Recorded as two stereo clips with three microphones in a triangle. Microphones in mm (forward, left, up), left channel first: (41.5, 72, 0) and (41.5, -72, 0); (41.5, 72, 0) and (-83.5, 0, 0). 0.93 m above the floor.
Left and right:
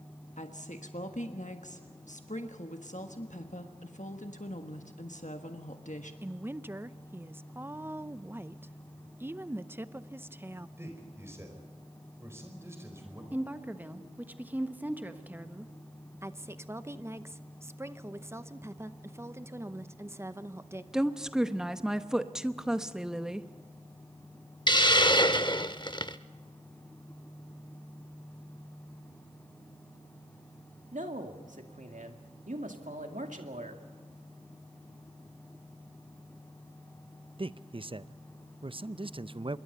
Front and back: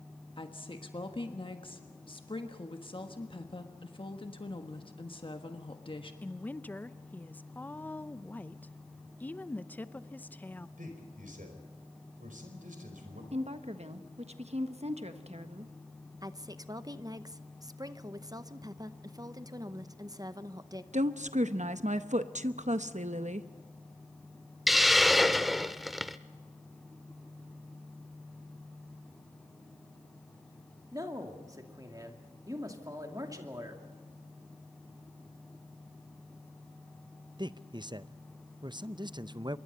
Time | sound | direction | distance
0.4 | a woman speaking | 80° left | 1.4 m
6.2 | a woman speaking | 35° right | 0.6 m
10.8 | a man speaking | 160° right | 5 m
13.3 | a woman speaking | 165° right | 1.3 m
16.2 | a woman speaking | 135° right | 0.8 m
20.9 | a woman speaking | 175° right | 0.7 m
24.7 | a hiss | 120° left | 0.7 m
30.9 | a man speaking | 90° right | 2.5 m
37.4 | a man speaking | 110° right | 0.5 m